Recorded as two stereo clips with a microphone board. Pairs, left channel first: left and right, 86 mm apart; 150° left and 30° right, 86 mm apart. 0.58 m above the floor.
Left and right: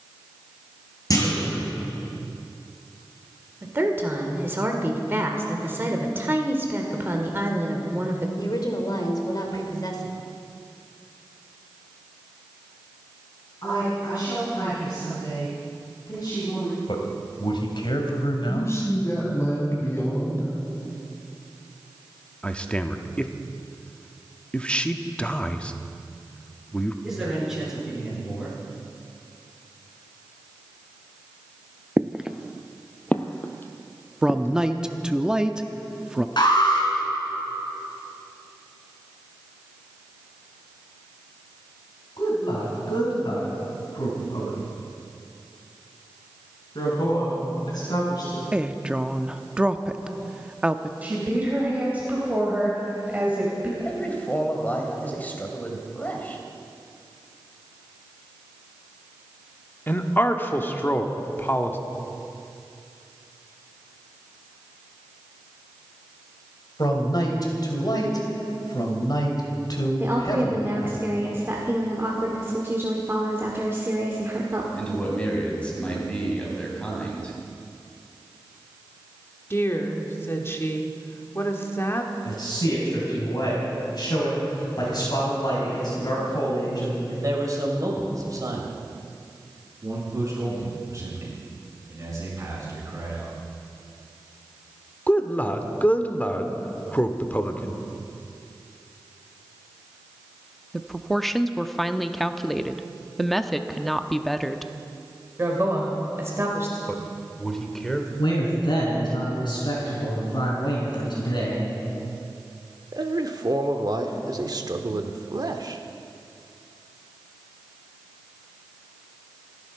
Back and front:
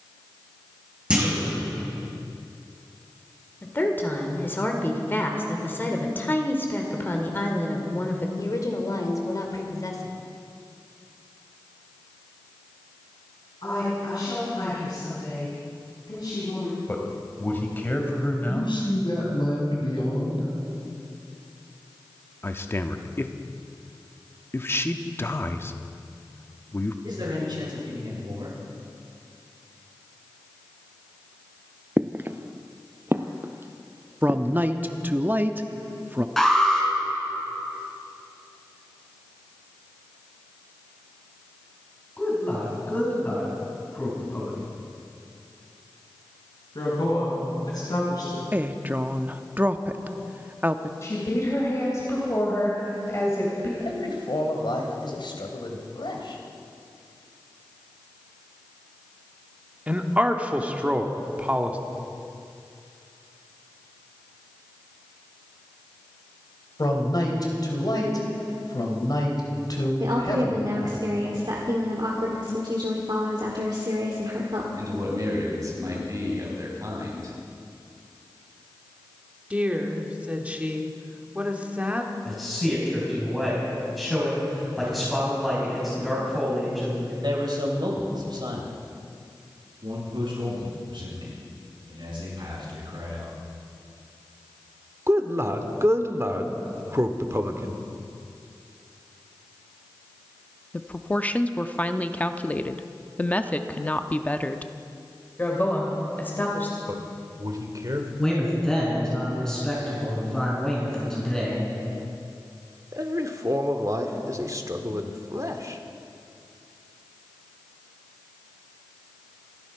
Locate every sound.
1.1 s a clunk: 45° left, 7 m
3.6 s a woman speaking: 150° right, 1.8 m
8.4 s a woman speaking: 115° left, 2.5 m
13.6 s a woman speaking: 130° left, 7 m
16.9 s a man speaking: 85° left, 2.5 m
18.5 s a man speaking: 145° left, 4 m
22.4 s a man speaking: 150° left, 0.9 m
27.0 s a man speaking: 5° right, 8 m
32.0 s footsteps: 55° right, 0.6 m; by 34.7 s 35° left, 1.5 m
34.2 s a man speaking: 25° right, 0.6 m
36.4 s an alarm: 65° left, 4 m
42.2 s a man speaking: 85° left, 5 m
46.8 s a woman speaking: 120° left, 7 m
48.5 s a woman speaking: 35° right, 0.6 m
51.0 s a woman speaking: 160° right, 3.5 m
53.8 s a man speaking: 160° left, 2.5 m
59.9 s a man speaking: 35° left, 1.1 m
66.8 s a man speaking: 120° left, 3 m
70.0 s a woman speaking: 35° right, 1.7 m
74.8 s a man speaking: 15° left, 4.5 m
79.5 s a woman speaking: 40° left, 1.5 m
82.2 s a man speaking: 60° left, 5 m
87.2 s a man speaking: 50° right, 3 m
89.8 s a man speaking: 40° right, 6.5 m
95.1 s a man speaking: 20° left, 1.2 m
100.7 s a woman speaking: 175° left, 0.6 m
105.4 s a woman speaking: 145° right, 2.5 m
106.9 s a man speaking: 5° left, 1.8 m
108.2 s a man speaking: 70° left, 5.5 m
112.9 s a man speaking: 70° right, 1.3 m